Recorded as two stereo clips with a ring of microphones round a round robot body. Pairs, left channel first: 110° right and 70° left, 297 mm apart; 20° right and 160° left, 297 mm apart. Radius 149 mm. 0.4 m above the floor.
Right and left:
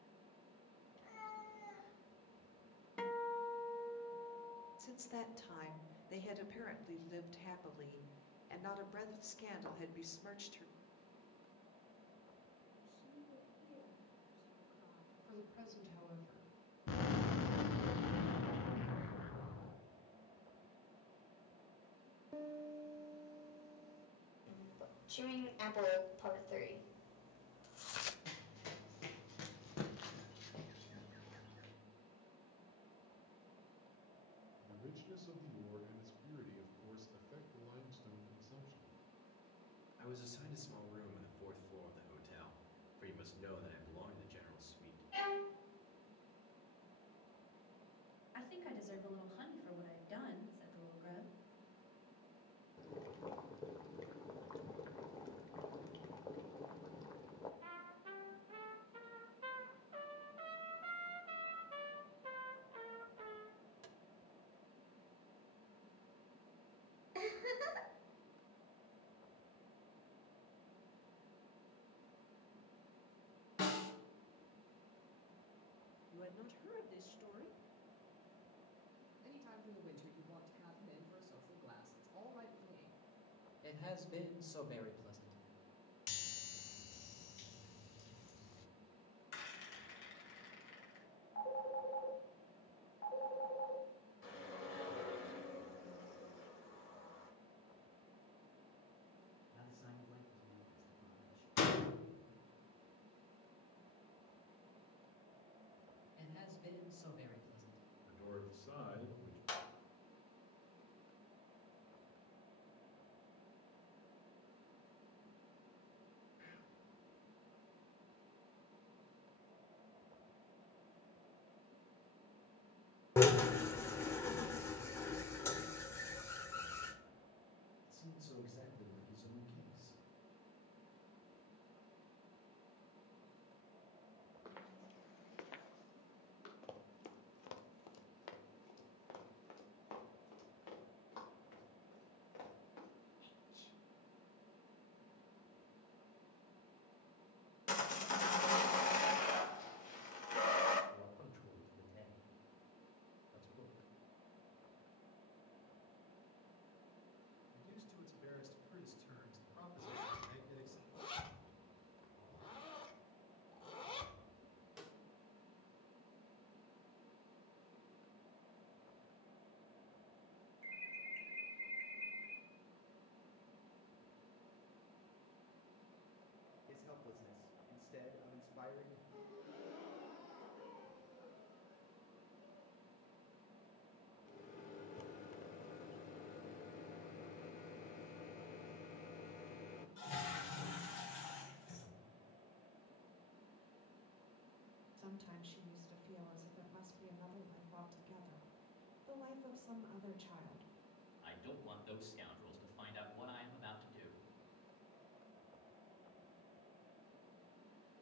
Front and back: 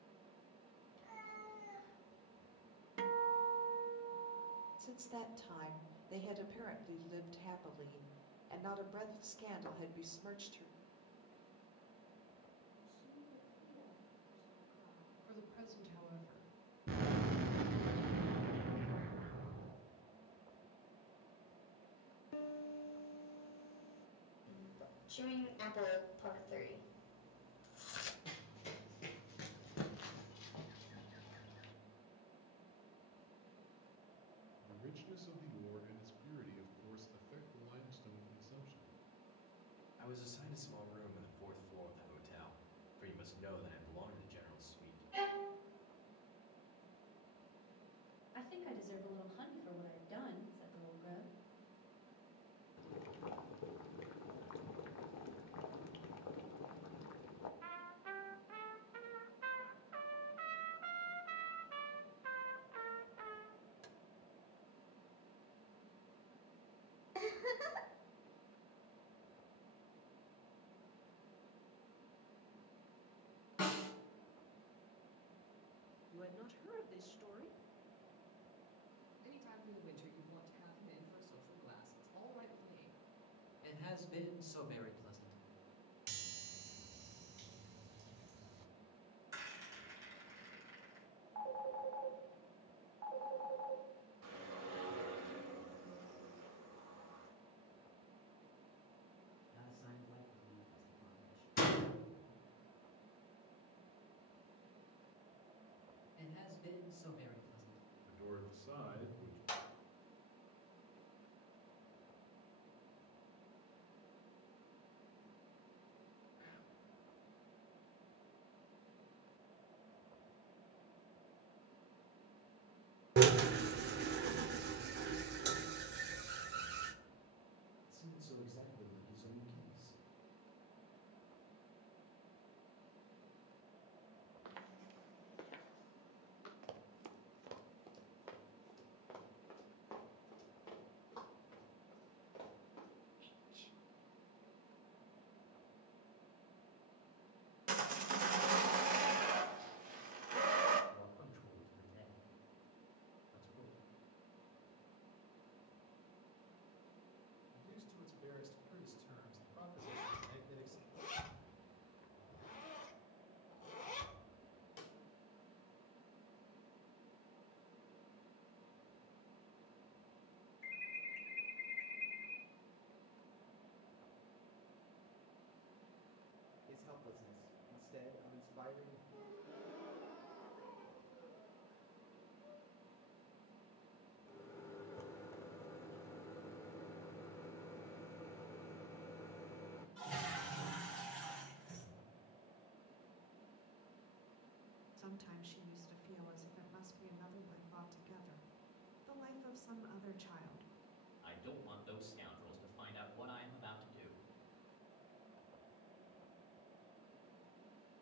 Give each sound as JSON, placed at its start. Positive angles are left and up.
{"t": 0.9, "sound": "a cat meowing", "azimuth_deg": -155, "distance_m": 2.5}
{"t": 3.0, "sound": "a guitar", "azimuth_deg": 165, "distance_m": 0.6}
{"t": 4.8, "sound": "a woman speaking", "azimuth_deg": -140, "distance_m": 0.9}
{"t": 9.7, "sound": "a thud", "azimuth_deg": 40, "distance_m": 1.5}
{"t": 12.7, "sound": "a woman speaking", "azimuth_deg": -145, "distance_m": 3.0}
{"t": 15.2, "sound": "a woman speaking", "azimuth_deg": -175, "distance_m": 2.5}
{"t": 16.9, "sound": "an explosion", "azimuth_deg": -140, "distance_m": 1.0}
{"t": 22.3, "sound": "a piano", "azimuth_deg": -10, "distance_m": 0.5}
{"t": 24.5, "sound": "chewing", "azimuth_deg": -75, "distance_m": 0.5}
{"t": 28.2, "sound": "running footsteps", "azimuth_deg": -95, "distance_m": 1.7}
{"t": 34.6, "sound": "a man speaking", "azimuth_deg": 135, "distance_m": 1.1}
{"t": 40.0, "sound": "a man speaking", "azimuth_deg": -70, "distance_m": 1.8}
{"t": 45.1, "sound": "a violin", "azimuth_deg": -120, "distance_m": 4.0}
{"t": 48.3, "sound": "a woman speaking", "azimuth_deg": -95, "distance_m": 3.0}
{"t": 52.8, "sound": "boiling", "azimuth_deg": -40, "distance_m": 0.7}
{"t": 57.6, "sound": "a trumpet", "azimuth_deg": 135, "distance_m": 0.8}
{"t": 63.8, "sound": "tapping", "azimuth_deg": 95, "distance_m": 0.7}
{"t": 67.2, "sound": "a giggle", "azimuth_deg": 85, "distance_m": 1.3}
{"t": 73.6, "sound": "a snare drum", "azimuth_deg": -65, "distance_m": 2.5}
{"t": 76.1, "sound": "a woman speaking", "azimuth_deg": -110, "distance_m": 0.8}
{"t": 79.2, "sound": "a man speaking", "azimuth_deg": 140, "distance_m": 2.0}
{"t": 83.6, "sound": "a man speaking", "azimuth_deg": -40, "distance_m": 1.4}
{"t": 86.1, "sound": "a chime", "azimuth_deg": -145, "distance_m": 0.6}
{"t": 89.3, "sound": "a rattle", "azimuth_deg": -125, "distance_m": 2.5}
{"t": 91.3, "sound": "a phone ringing", "azimuth_deg": -170, "distance_m": 1.7}
{"t": 94.2, "sound": "a whoosh", "azimuth_deg": -165, "distance_m": 2.5}
{"t": 99.5, "sound": "a man speaking", "azimuth_deg": -75, "distance_m": 3.5}
{"t": 101.6, "sound": "a door slam", "azimuth_deg": -85, "distance_m": 2.5}
{"t": 106.2, "sound": "a man speaking", "azimuth_deg": -75, "distance_m": 3.0}
{"t": 108.1, "sound": "a man speaking", "azimuth_deg": -155, "distance_m": 2.5}
{"t": 109.5, "sound": "a clap", "azimuth_deg": -85, "distance_m": 3.5}
{"t": 116.4, "sound": "whispering", "azimuth_deg": -85, "distance_m": 0.9}
{"t": 123.2, "sound": "a drill", "azimuth_deg": 170, "distance_m": 0.6}
{"t": 127.8, "sound": "a man speaking", "azimuth_deg": -95, "distance_m": 2.5}
{"t": 134.4, "sound": "footsteps", "azimuth_deg": 145, "distance_m": 1.1}
{"t": 136.6, "sound": "running footsteps", "azimuth_deg": 160, "distance_m": 0.6}
{"t": 143.2, "sound": "whispering", "azimuth_deg": 175, "distance_m": 0.9}
{"t": 147.7, "sound": "sawing", "azimuth_deg": -160, "distance_m": 1.0}
{"t": 150.9, "sound": "a man speaking", "azimuth_deg": -60, "distance_m": 1.8}
{"t": 157.5, "sound": "a man speaking", "azimuth_deg": -130, "distance_m": 2.5}
{"t": 159.8, "sound": "a zipper", "azimuth_deg": -55, "distance_m": 0.7}
{"t": 164.8, "sound": "a snare drum", "azimuth_deg": -20, "distance_m": 1.4}
{"t": 170.6, "sound": "an alarm", "azimuth_deg": 10, "distance_m": 2.5}
{"t": 176.7, "sound": "a man speaking", "azimuth_deg": -145, "distance_m": 0.9}
{"t": 179.1, "sound": "a gasp", "azimuth_deg": -105, "distance_m": 1.6}
{"t": 184.2, "sound": "a microwave", "azimuth_deg": -95, "distance_m": 0.6}
{"t": 190.0, "sound": "a toilet flushing", "azimuth_deg": -110, "distance_m": 3.5}
{"t": 195.0, "sound": "a woman speaking", "azimuth_deg": 135, "distance_m": 1.3}
{"t": 201.2, "sound": "a man speaking", "azimuth_deg": -95, "distance_m": 3.0}